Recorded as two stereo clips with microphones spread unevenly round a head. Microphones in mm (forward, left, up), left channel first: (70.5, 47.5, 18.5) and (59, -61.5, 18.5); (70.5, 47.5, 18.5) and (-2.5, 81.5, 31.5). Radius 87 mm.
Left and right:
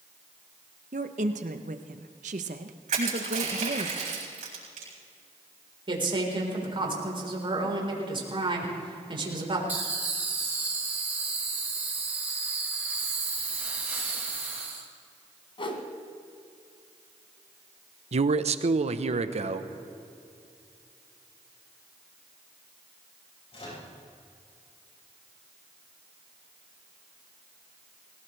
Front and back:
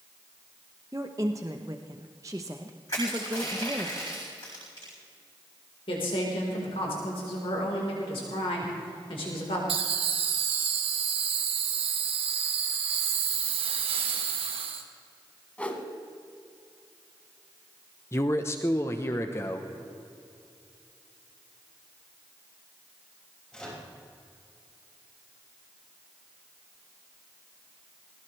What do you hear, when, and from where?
0.9 s a woman speaking: 135° right, 0.8 m
2.9 s crushing: 90° right, 7 m
5.9 s a woman speaking: 55° right, 4.5 m
9.7 s laughter: 175° right, 1.5 m
15.6 s a whoosh: 55° left, 1.8 m
18.1 s a man speaking: 85° right, 0.8 m
23.5 s a microwave: 55° left, 6 m